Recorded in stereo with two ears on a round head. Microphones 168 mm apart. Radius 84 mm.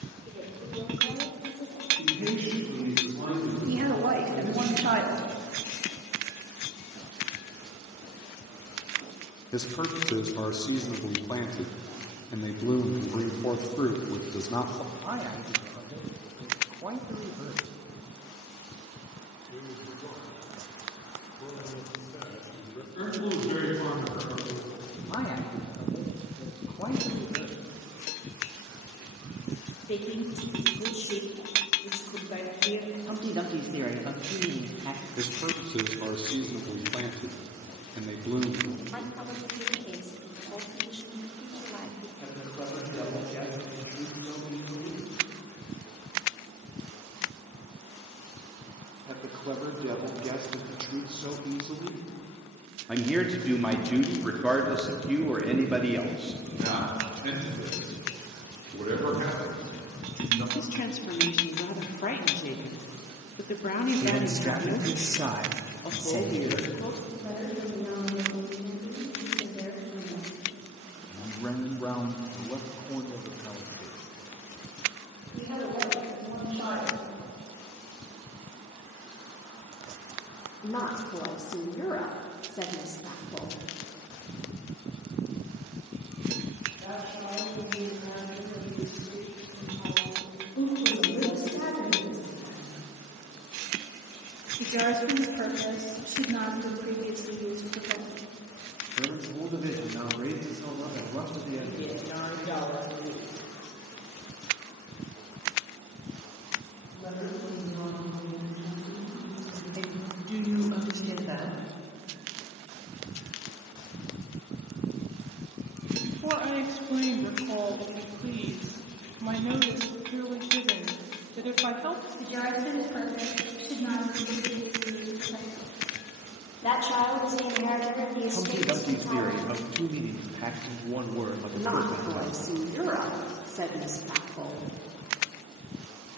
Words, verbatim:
He had a wife and one child. His purposes are seasonably planted, and they bloom and bring forth fruit which does not fall. My idea of it is quite the reverse. Ernst is very fond of her. My idea of it is quite the reverse. Taking good shape is good bacteria. Humpty Dumpty's theory of human happiness. His purposes are seasonably planted, and they bloom. Unallocated case of cultivation in future life. And the clever devil yet the truth don't be believed. That the clever devil guessed at the truth so easily? I'm here to do my duty regardless of you or anybody else. Now, whatever happens. This transformation rather frightened Jacob, but the brownie found strapped to his side a full year. He ran round the left corner of the palace gate. He had a wife and one child. Not till I see Europe, said Miss Stackpole. That child will be inhabited of the estate and hall. Who was a little saddened in this The jars for his purpose should not have been previously used for them. Herman's whole division now raised itself up and rushed to the enemy. Nine dollars. Do you understand that? Before I explain, recall, if you please, my notice clearly given that if I help the Jarrett's purpose should not be used. That child is the inheritor of the estate. Humpty Dumpty's theory of two meanings packed in one word like a not till I see Europe, said Miss Stackpole.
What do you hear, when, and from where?
0.3 s a woman speaking: 30° right (ahead or behind), 1.6 m; by 1.9 s 60° left (ahead or behind), 1.5 m
2.0 s a man speaking: 45° right (ahead or behind), 3 m
3.6 s a woman speaking: 45° right (ahead or behind), 0.8 m
9.5 s a man speaking: 20° left (ahead or behind), 0.6 m
14.9 s a man speaking: 20° right (ahead or behind), 0.6 m
19.5 s a man speaking: 15° left (ahead or behind), 1.4 m
22.9 s a man speaking: 40° left (ahead or behind), 2.5 m
25.0 s a man speaking: 20° left (ahead or behind), 0.6 m
29.9 s a woman speaking: 35° left (ahead or behind), 1.4 m
33.1 s a man speaking: 20° right (ahead or behind), 0.6 m
35.2 s a man speaking: 25° right (ahead or behind), 0.7 m
38.8 s a woman speaking: 5° left (ahead or behind), 1.1 m
42.2 s a man speaking: 10° left (ahead or behind), 2.5 m
49.1 s a man speaking: 25° right (ahead or behind), 0.9 m
52.9 s a man speaking: 5° right (ahead or behind), 0.7 m
56.6 s a man speaking: 40° right (ahead or behind), 1.9 m
60.5 s a woman speaking: 40° left (ahead or behind), 0.8 m
64.0 s a man speaking: 15° right (ahead or behind), 0.6 m
65.8 s a woman speaking: 30° left (ahead or behind), 0.8 m
67.2 s a woman speaking: 10° right (ahead or behind), 2 m
71.1 s a man speaking: 10° left (ahead or behind), 0.6 m
75.3 s a woman speaking: 35° right (ahead or behind), 2 m
80.6 s a woman speaking: 20° left (ahead or behind), 0.7 m
86.8 s a woman speaking: 45° right (ahead or behind), 3 m
90.5 s a woman speaking: 55° left (ahead or behind), 2 m
94.6 s a woman speaking: 40° right (ahead or behind), 0.8 m
99.0 s a man speaking: 20° right (ahead or behind), 0.7 m
101.6 s a woman speaking: 35° left (ahead or behind), 1.6 m
107.0 s a woman speaking: 20° left (ahead or behind), 2.5 m
109.8 s a woman speaking: 15° right (ahead or behind), 1.3 m
116.0 s a woman speaking: 30° right (ahead or behind), 0.7 m
122.2 s a woman speaking: 10° left (ahead or behind), 2.5 m
126.6 s a woman speaking: 30° left (ahead or behind), 1.1 m
128.3 s a man speaking: 25° right (ahead or behind), 0.6 m
131.5 s a woman speaking: 15° right (ahead or behind), 1.1 m